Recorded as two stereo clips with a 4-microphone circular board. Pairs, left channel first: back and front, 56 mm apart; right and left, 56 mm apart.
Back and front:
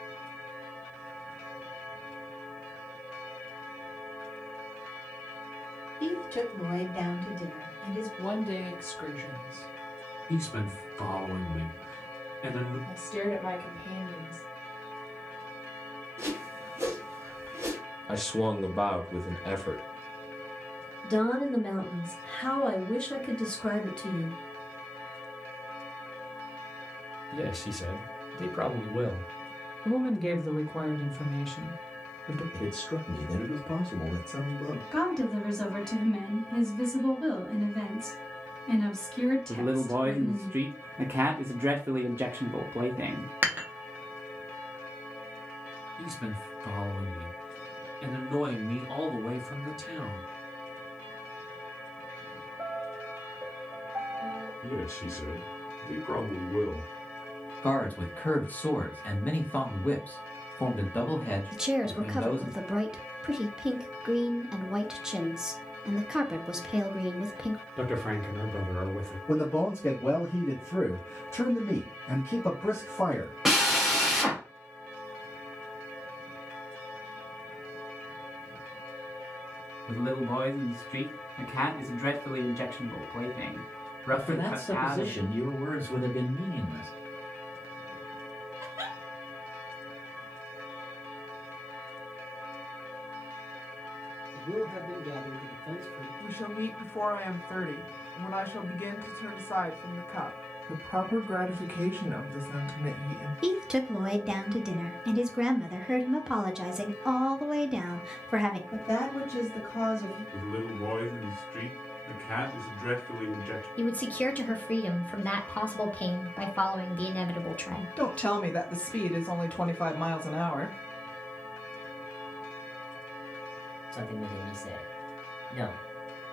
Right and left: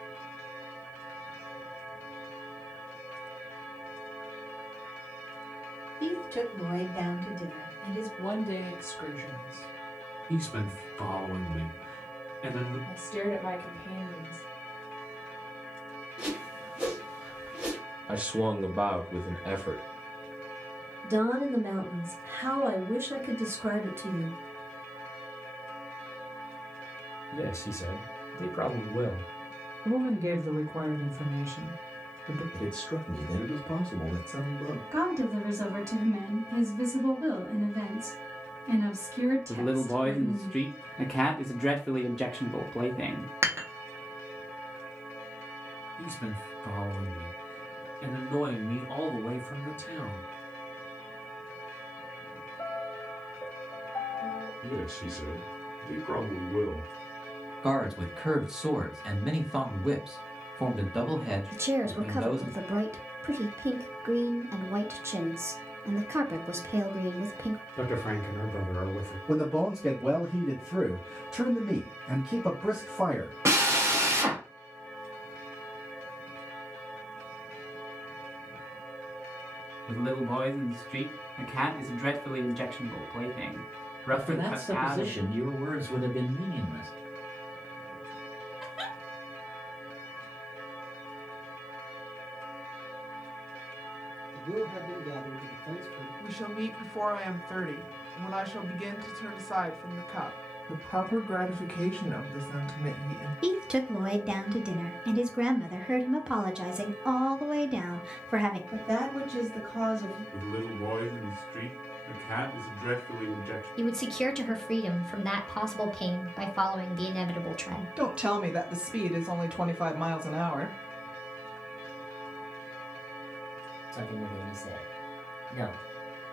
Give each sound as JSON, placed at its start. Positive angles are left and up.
{"t": 6.0, "sound": "a woman speaking", "azimuth_deg": -130, "distance_m": 1.7}
{"t": 8.2, "sound": "a woman speaking", "azimuth_deg": -125, "distance_m": 1.0}
{"t": 10.3, "sound": "a man speaking", "azimuth_deg": -150, "distance_m": 1.9}
{"t": 12.9, "sound": "a woman speaking", "azimuth_deg": -115, "distance_m": 1.1}
{"t": 16.2, "sound": "a whoosh", "azimuth_deg": 25, "distance_m": 1.4}
{"t": 18.1, "sound": "a man speaking", "azimuth_deg": 100, "distance_m": 0.5}
{"t": 21.0, "sound": "a woman speaking", "azimuth_deg": 115, "distance_m": 1.1}
{"t": 27.3, "sound": "a man speaking", "azimuth_deg": -90, "distance_m": 0.8}
{"t": 29.9, "sound": "a woman speaking", "azimuth_deg": 95, "distance_m": 0.9}
{"t": 32.5, "sound": "a man speaking", "azimuth_deg": -130, "distance_m": 0.8}
{"t": 34.9, "sound": "a woman speaking", "azimuth_deg": 100, "distance_m": 1.5}
{"t": 39.5, "sound": "a man speaking", "azimuth_deg": -5, "distance_m": 0.5}
{"t": 43.4, "sound": "dishes clattering", "azimuth_deg": 55, "distance_m": 0.9}
{"t": 46.0, "sound": "a man speaking", "azimuth_deg": -90, "distance_m": 1.2}
{"t": 52.6, "sound": "a piano", "azimuth_deg": -55, "distance_m": 0.6}
{"t": 54.6, "sound": "a man speaking", "azimuth_deg": -170, "distance_m": 2.0}
{"t": 57.6, "sound": "a man speaking", "azimuth_deg": 165, "distance_m": 0.9}
{"t": 61.5, "sound": "a woman speaking", "azimuth_deg": 80, "distance_m": 0.7}
{"t": 67.8, "sound": "a man speaking", "azimuth_deg": -100, "distance_m": 0.7}
{"t": 69.3, "sound": "a man speaking", "azimuth_deg": 165, "distance_m": 1.0}
{"t": 73.5, "sound": "a drill", "azimuth_deg": 85, "distance_m": 1.1}
{"t": 79.9, "sound": "a man speaking", "azimuth_deg": -170, "distance_m": 2.5}
{"t": 84.1, "sound": "a man speaking", "azimuth_deg": 145, "distance_m": 1.0}
{"t": 88.6, "sound": "a giggle", "azimuth_deg": 10, "distance_m": 0.8}
{"t": 94.3, "sound": "a man speaking", "azimuth_deg": 60, "distance_m": 1.7}
{"t": 96.2, "sound": "a woman speaking", "azimuth_deg": -175, "distance_m": 0.6}
{"t": 100.7, "sound": "a woman speaking", "azimuth_deg": -25, "distance_m": 0.9}
{"t": 103.4, "sound": "a woman speaking", "azimuth_deg": 60, "distance_m": 0.5}
{"t": 108.7, "sound": "a woman speaking", "azimuth_deg": 165, "distance_m": 1.8}
{"t": 110.3, "sound": "a man speaking", "azimuth_deg": -120, "distance_m": 1.7}
{"t": 113.8, "sound": "a woman speaking", "azimuth_deg": -160, "distance_m": 0.6}
{"t": 118.0, "sound": "a woman speaking", "azimuth_deg": 140, "distance_m": 0.7}
{"t": 123.9, "sound": "a man speaking", "azimuth_deg": -105, "distance_m": 1.1}